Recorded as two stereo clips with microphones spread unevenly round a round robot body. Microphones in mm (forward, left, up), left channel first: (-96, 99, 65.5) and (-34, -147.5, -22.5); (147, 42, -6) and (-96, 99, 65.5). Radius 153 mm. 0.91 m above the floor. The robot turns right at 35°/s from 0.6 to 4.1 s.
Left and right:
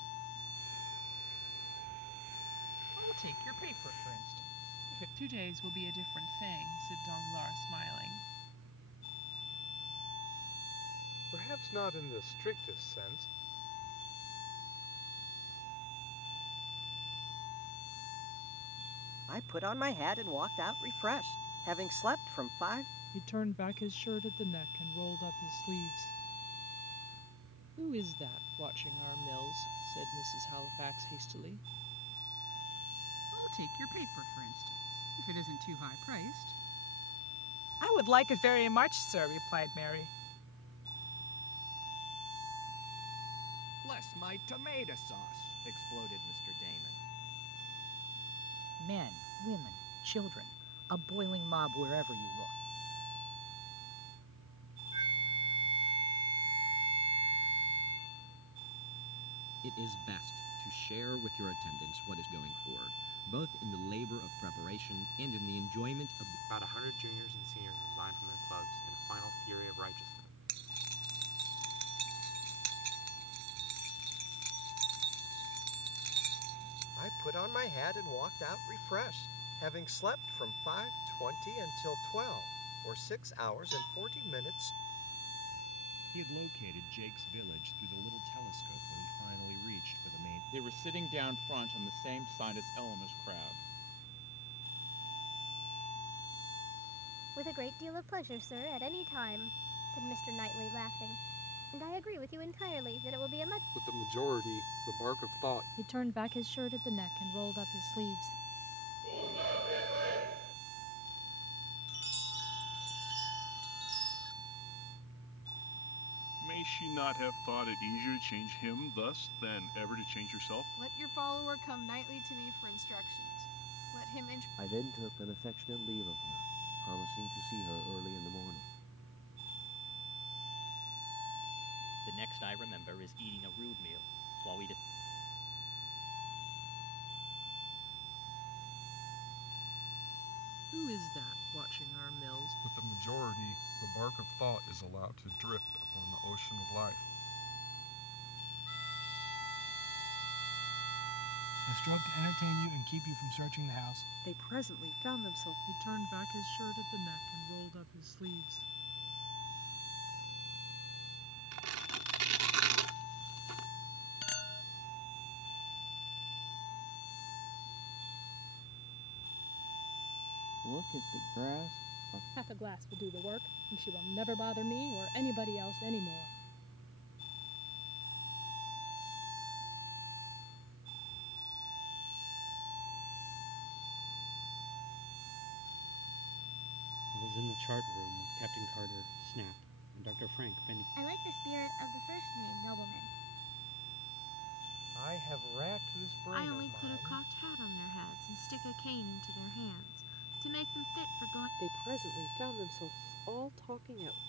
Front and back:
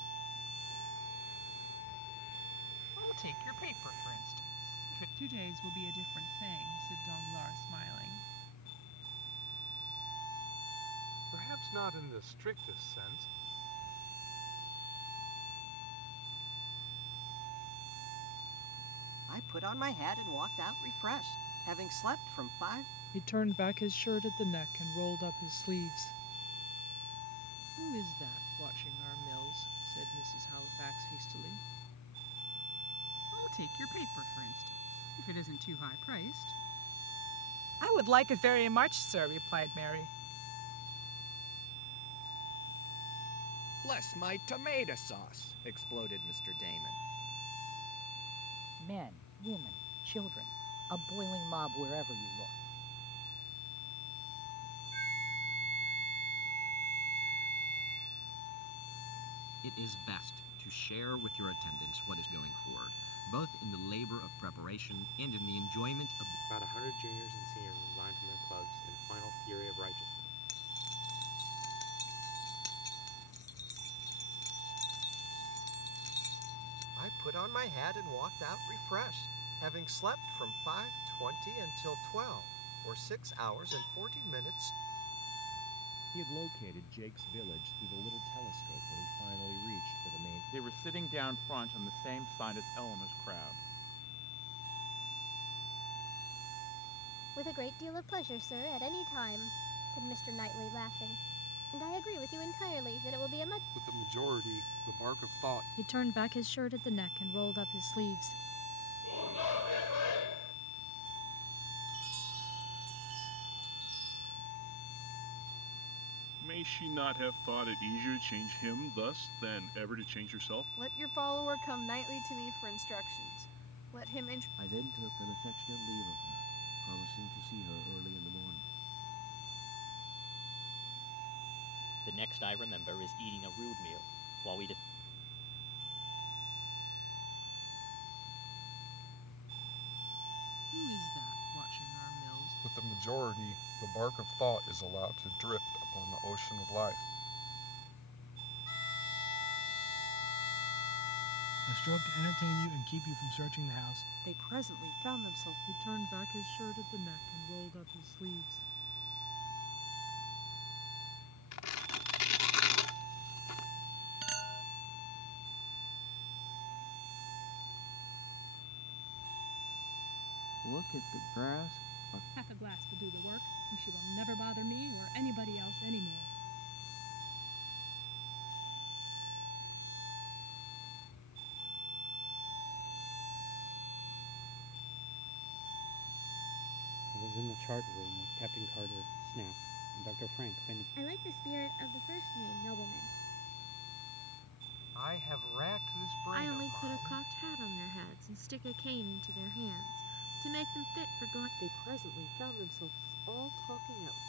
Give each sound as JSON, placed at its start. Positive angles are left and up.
{"t": 3.0, "sound": "a woman speaking", "azimuth_deg": -45}
{"t": 5.2, "sound": "a woman speaking", "azimuth_deg": -135}
{"t": 11.3, "sound": "a man speaking", "azimuth_deg": 160}
{"t": 19.3, "sound": "a man speaking", "azimuth_deg": -155}
{"t": 23.1, "sound": "a woman speaking", "azimuth_deg": 30}
{"t": 27.8, "sound": "a woman speaking", "azimuth_deg": -130}
{"t": 33.3, "sound": "a woman speaking", "azimuth_deg": -45}
{"t": 37.8, "sound": "a woman speaking", "azimuth_deg": 135}
{"t": 43.8, "sound": "a man speaking", "azimuth_deg": 35}
{"t": 48.8, "sound": "a man speaking", "azimuth_deg": -100}
{"t": 54.9, "sound": "a flute", "azimuth_deg": -120}
{"t": 59.6, "sound": "a man speaking", "azimuth_deg": -15}
{"t": 66.5, "sound": "a man speaking", "azimuth_deg": -75}
{"t": 70.5, "sound": "keys jangling", "azimuth_deg": -95}
{"t": 77.0, "sound": "a man speaking", "azimuth_deg": 150}
{"t": 83.7, "sound": "a cowbell", "azimuth_deg": -75}
{"t": 86.1, "sound": "a man speaking", "azimuth_deg": -95}
{"t": 90.5, "sound": "a woman speaking", "azimuth_deg": -75}
{"t": 97.4, "sound": "a woman speaking", "azimuth_deg": -45}
{"t": 103.8, "sound": "a man speaking", "azimuth_deg": 180}
{"t": 105.8, "sound": "a woman speaking", "azimuth_deg": 0}
{"t": 109.0, "sound": "a shout", "azimuth_deg": -15}
{"t": 111.9, "sound": "a chime", "azimuth_deg": -120}
{"t": 116.4, "sound": "a man speaking", "azimuth_deg": 125}
{"t": 120.8, "sound": "a woman speaking", "azimuth_deg": 60}
{"t": 124.6, "sound": "a man speaking", "azimuth_deg": -145}
{"t": 132.1, "sound": "a man speaking", "azimuth_deg": 30}
{"t": 140.7, "sound": "a woman speaking", "azimuth_deg": -165}
{"t": 142.6, "sound": "a man speaking", "azimuth_deg": 65}
{"t": 148.7, "sound": "a violin", "azimuth_deg": -25}
{"t": 151.7, "sound": "a man speaking", "azimuth_deg": -60}
{"t": 154.2, "sound": "a woman speaking", "azimuth_deg": 155}
{"t": 155.7, "sound": "a woman speaking", "azimuth_deg": -105}
{"t": 161.5, "sound": "tearing paper", "azimuth_deg": -40}
{"t": 164.2, "sound": "a clink", "azimuth_deg": 135}
{"t": 170.6, "sound": "a man speaking", "azimuth_deg": -20}
{"t": 172.4, "sound": "a woman speaking", "azimuth_deg": -150}
{"t": 187.1, "sound": "a man speaking", "azimuth_deg": -110}
{"t": 191.0, "sound": "a woman speaking", "azimuth_deg": -75}
{"t": 194.9, "sound": "a man speaking", "azimuth_deg": -5}
{"t": 196.3, "sound": "a woman speaking", "azimuth_deg": 120}
{"t": 201.6, "sound": "a woman speaking", "azimuth_deg": -140}